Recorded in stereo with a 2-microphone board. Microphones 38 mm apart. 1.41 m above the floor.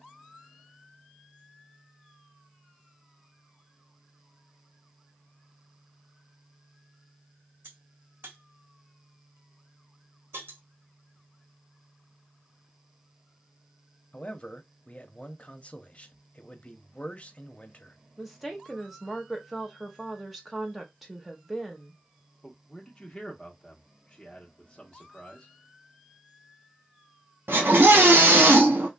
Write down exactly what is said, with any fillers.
However, we had one consolation. It would be worse in winter. Mistaken as Margaret felt her father's conduct to have been. But where did you hear about them? She added with some surprise.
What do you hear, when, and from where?
7.7 s a crack: 75° right (ahead or behind), 0.8 m
14.1 s a man speaking: 35° left (ahead or behind), 0.5 m
18.2 s a woman speaking: 5° right (ahead or behind), 0.9 m
22.4 s a man speaking: 20° left (ahead or behind), 1.0 m
27.5 s a scream: 80° right, 1.0 m